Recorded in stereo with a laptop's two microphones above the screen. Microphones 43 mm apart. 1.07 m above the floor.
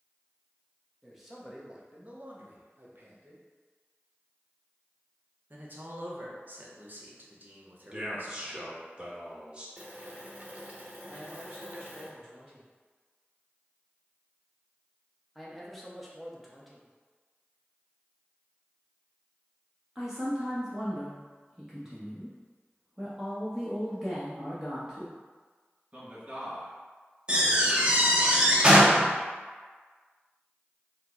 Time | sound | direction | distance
1.0 | a man speaking | centre (ahead or behind) | 0.8 m
5.5 | a man speaking | 45° right (ahead or behind) | 0.9 m
7.9 | a man speaking | 20° right (ahead or behind) | 1.2 m
9.8 | boiling | 40° right (ahead or behind) | 0.8 m
11.1 | a man speaking | 10° right (ahead or behind) | 1.5 m
15.3 | a man speaking | centre (ahead or behind) | 0.8 m
19.9 | a man speaking | 10° right (ahead or behind) | 0.8 m
25.9 | a man speaking | 25° right (ahead or behind) | 1.7 m
27.3 | a door slam | 20° right (ahead or behind) | 0.8 m